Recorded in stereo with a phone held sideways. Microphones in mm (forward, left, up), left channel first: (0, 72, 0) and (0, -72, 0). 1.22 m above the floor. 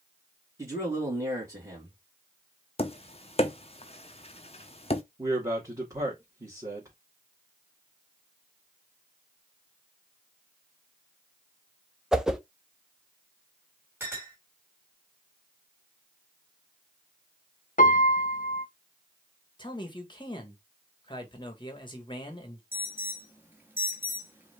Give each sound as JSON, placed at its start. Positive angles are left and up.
{"t": 0.6, "sound": "a man speaking", "side_deg": -25, "distance_m": 2.0}
{"t": 2.8, "sound": "tapping", "side_deg": 45, "distance_m": 0.7}
{"t": 5.2, "sound": "a man speaking", "side_deg": -25, "distance_m": 2.0}
{"t": 12.1, "sound": "a whoosh", "side_deg": -5, "distance_m": 0.6}
{"t": 14.0, "sound": "a clink", "side_deg": -15, "distance_m": 2.5}
{"t": 17.8, "sound": "a piano", "side_deg": 70, "distance_m": 0.7}
{"t": 19.6, "sound": "a man speaking", "side_deg": 35, "distance_m": 1.4}
{"t": 22.7, "sound": "an alarm", "side_deg": -15, "distance_m": 1.2}